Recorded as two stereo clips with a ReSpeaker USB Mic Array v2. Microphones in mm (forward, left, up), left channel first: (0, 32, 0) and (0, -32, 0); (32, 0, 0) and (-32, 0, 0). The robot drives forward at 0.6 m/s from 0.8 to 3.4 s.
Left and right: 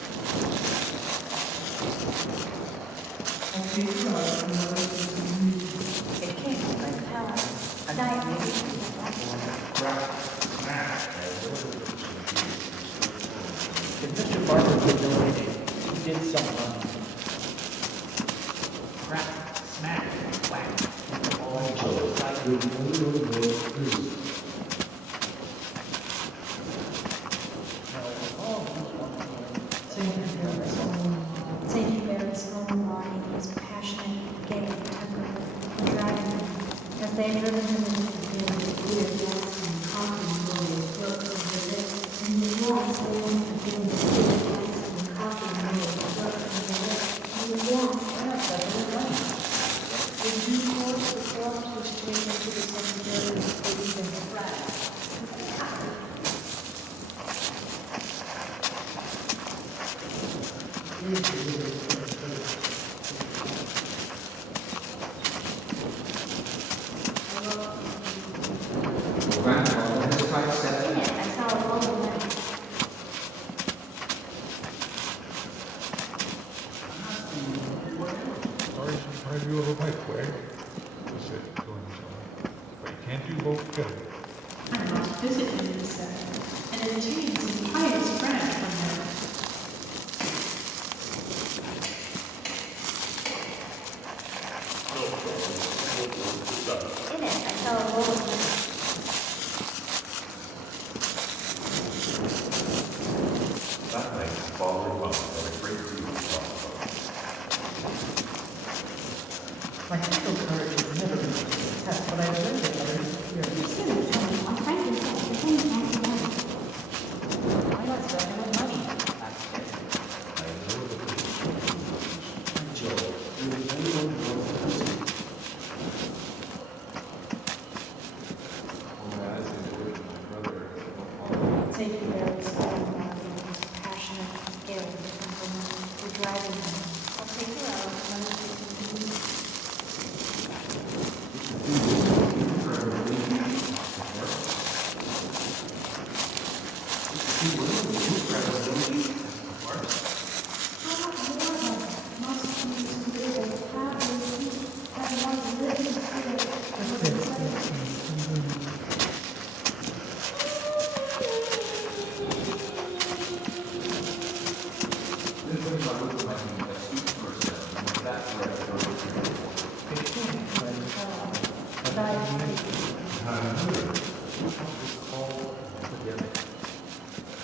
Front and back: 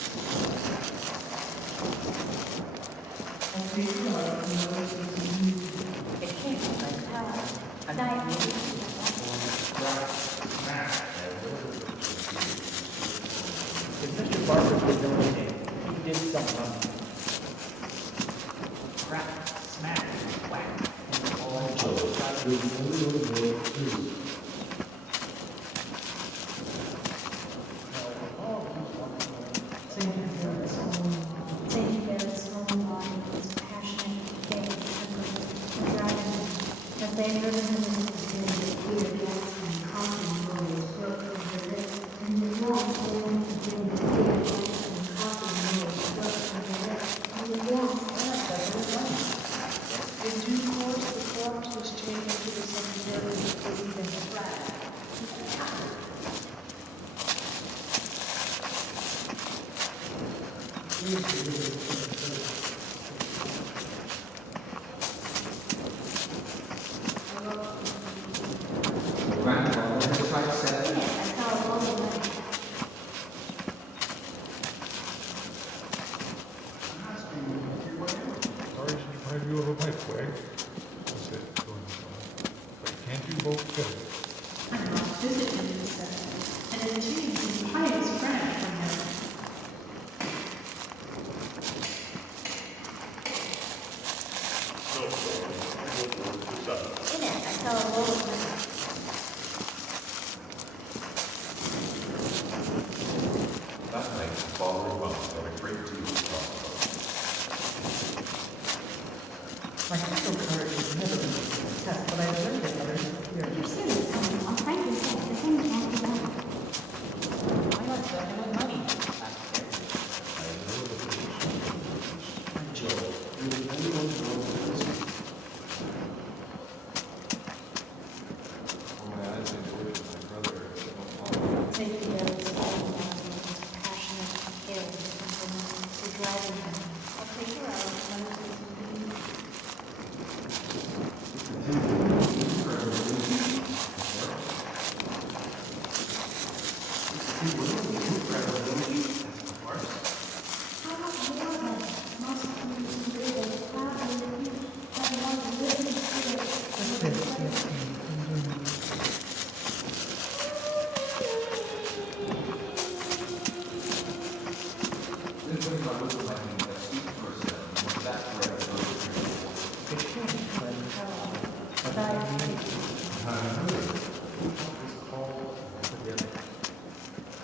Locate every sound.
3.5 s a woman speaking: 65° left, 3.5 m
6.2 s a woman speaking: 135° left, 1.5 m
9.7 s a man speaking: 40° left, 2 m
11.1 s a man speaking: 145° right, 1.2 m
14.0 s a man speaking: 155° left, 1.3 m
19.0 s a man speaking: 160° right, 1.7 m
21.5 s a man speaking: 50° left, 1.7 m
27.9 s a man speaking: 50° left, 1.6 m
29.9 s a woman speaking: 60° left, 2.5 m
31.7 s a woman speaking: 175° right, 1.0 m
38.1 s a woman speaking: 140° left, 3.5 m
43.5 s a woman speaking: 80° left, 1.3 m
48.1 s a man speaking: 90° left, 1.4 m
50.2 s a woman speaking: 115° right, 1.3 m
54.3 s a man speaking: 110° left, 3 m
60.8 s a man speaking: 150° right, 2 m
67.3 s a woman speaking: 150° left, 4 m
69.2 s a man speaking: 150° left, 2.5 m
70.8 s a woman speaking: 165° left, 2.5 m
76.9 s a man speaking: 110° left, 3 m
78.7 s a man speaking: 50° right, 0.8 m
84.7 s a woman speaking: 165° left, 3 m
90.2 s chopping: 165° left, 2.5 m
94.9 s a man speaking: 80° left, 1.4 m
97.1 s a woman speaking: 70° left, 1.1 m
103.9 s a man speaking: 110° left, 1.6 m
109.9 s a man speaking: 145° right, 1.6 m
113.5 s a woman speaking: 90° left, 2.5 m
117.8 s a man speaking: 105° left, 2 m
120.4 s a man speaking: 85° right, 0.9 m
122.5 s a man speaking: 70° left, 1.9 m
129.0 s a man speaking: 135° right, 1.9 m
131.7 s a woman speaking: 120° left, 1.6 m
137.2 s a woman speaking: 175° right, 2 m
141.3 s a man speaking: 135° right, 3.5 m
147.1 s a man speaking: 155° right, 2 m
150.8 s a woman speaking: 145° left, 3 m
156.8 s a woman speaking: 105° right, 1.0 m
160.3 s singing: 100° left, 1.2 m
165.4 s a man speaking: 120° left, 3.5 m
169.9 s a woman speaking: 125° left, 1.1 m
173.1 s a man speaking: 135° right, 2.5 m
174.7 s a man speaking: 165° right, 0.9 m